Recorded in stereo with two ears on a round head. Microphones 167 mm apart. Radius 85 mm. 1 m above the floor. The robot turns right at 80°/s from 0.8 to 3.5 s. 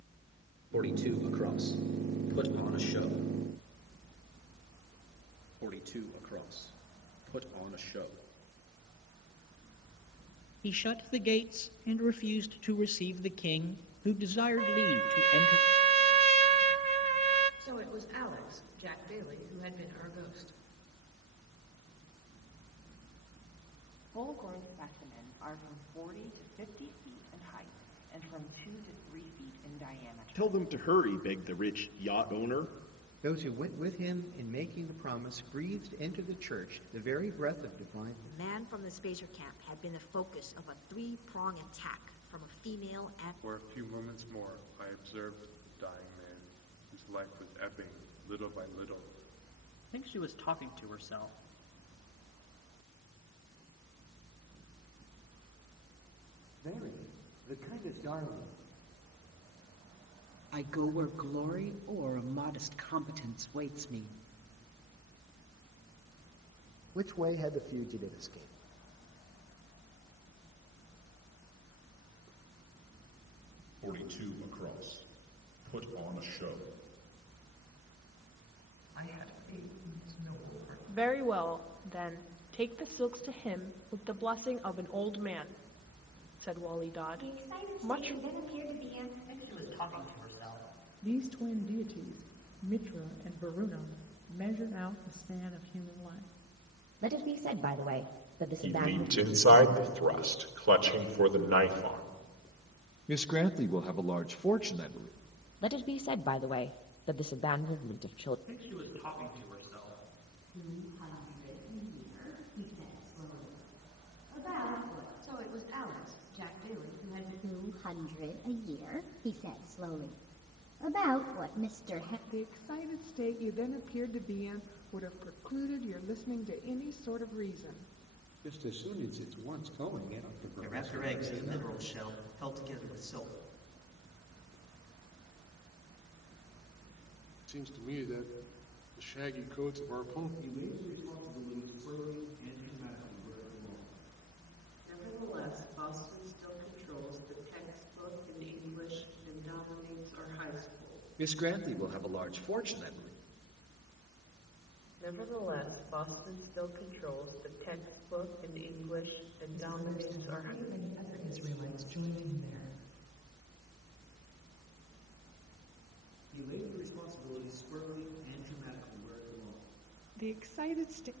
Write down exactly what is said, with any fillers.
forty-two across. Put on a show. forty-two across. Put on a show. He shut the gates and refused to receive the king, who desired leave to enter. So it was Alex, Jack Bailey, who had been our ghost. Full-grown specimens are from forty to fifty feet in height and from two to three feet in diameter. Tell them to hurry, begged the rich yacht owner. Those who went with him in making the promise breathed into the church the very breath of divine. The man from the Spacer camp had been the focus of a three-prong attack from a female and... For a few moments more, I observed the dying man, whose life was ebbing little by little. I think she was talking to herself. Very, the kind of darling. I go where glory or a modest competence waits me. Which way had the fugitive escaped? forty-two across. Put on a show. I had faith in his noble heart. Very well, then, take the silks to him with the blessing of an old man, said Wally Dodd. The excited Much then appeared to be him. I think she was talking to herself. These twin deities, Mitra and Varuna, measured out the span of human life. Let it be said, by the way, that this he leaped inside the thrust, clutching for the knife arm. Miss Grantley will have a large fortune, I believe. Let it be said, by the way, that this abandonment of children... I think she was talking to herself. Two hundred years, he said slowly. About what? So it was Alex, Jack Bailey, who had... Two hundred a year, he said slowly. About what Mister He... The excited state you then appeared to be in would have precluded your listening to any sort of reason. Just as soon as it's once going in after... They wrapped her eggs in a mineral shell, held together with silk. Seems to me that the shaggy coats of our opponent... He lays responsibility squarely and humanity where it belongs. Nevertheless, Boston still controls the textbook in English and dominates our high school. Miss Grantley will have a large fortune, I believe. Nevertheless, Boston still controls the textbook in English and dominates our high school. Many other Israelites joined in there. He laid the responsibility squarely and dramatically where it belongs. The excited state.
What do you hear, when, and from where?
0.7 s a man speaking: 70° right, 3 m; by 3.2 s 125° left, 3 m
5.6 s a man speaking: 50° right (ahead or behind), 1.5 m
10.6 s a man speaking: 40° left (ahead or behind), 0.7 m
14.6 s a trumpet: 35° right (ahead or behind), 0.7 m
17.6 s a woman speaking: 60° right (ahead or behind), 4.5 m
24.1 s a woman speaking: 10° left (ahead or behind), 2.5 m
30.4 s a man speaking: 45° left (ahead or behind), 0.9 m
33.2 s a man speaking: 55° right (ahead or behind), 1.3 m
38.2 s a woman speaking: 70° left (ahead or behind), 0.9 m
43.4 s a man speaking: 75° right (ahead or behind), 2.0 m
49.9 s a man speaking: 75° left (ahead or behind), 0.7 m
56.6 s a man speaking: 15° right (ahead or behind), 3 m
60.5 s a woman speaking: 60° right (ahead or behind), 1.5 m
67.0 s a man speaking: 20° right (ahead or behind), 1.0 m
73.8 s a man speaking: 45° right (ahead or behind), 4.5 m
79.0 s a woman speaking: 80° right, 8.5 m
80.9 s a woman speaking: 5° right (ahead or behind), 1.3 m
87.2 s a woman speaking: 35° right (ahead or behind), 8 m
89.3 s a man speaking: 10° left (ahead or behind), 9.5 m
91.0 s a woman speaking: 5° right (ahead or behind), 1.7 m
97.0 s a woman speaking: 45° right (ahead or behind), 1.1 m
98.6 s a man speaking: 75° right (ahead or behind), 4 m
103.1 s a man speaking: centre (ahead or behind), 0.8 m
105.6 s a woman speaking: 30° left (ahead or behind), 0.6 m
108.5 s a man speaking: 10° right (ahead or behind), 8.5 m
110.5 s a woman speaking: 20° right (ahead or behind), 9 m
115.2 s a woman speaking: 25° right (ahead or behind), 8 m
117.4 s a woman speaking: 15° right (ahead or behind), 1.3 m
122.3 s a woman speaking: 25° left (ahead or behind), 1.3 m
128.4 s a man speaking: 35° right (ahead or behind), 2.5 m
130.6 s a man speaking: centre (ahead or behind), 7 m
137.5 s a man speaking: 5° right (ahead or behind), 2 m
140.4 s a man speaking: 10° right (ahead or behind), 8 m
144.8 s a woman speaking: 75° right (ahead or behind), 9 m
151.2 s a man speaking: 70° right (ahead or behind), 3 m
155.0 s a woman speaking: 10° left (ahead or behind), 3.5 m
159.5 s a woman speaking: 85° right, 6 m
166.3 s a man speaking: 20° right (ahead or behind), 9 m
170.2 s a woman speaking: 35° right (ahead or behind), 1.0 m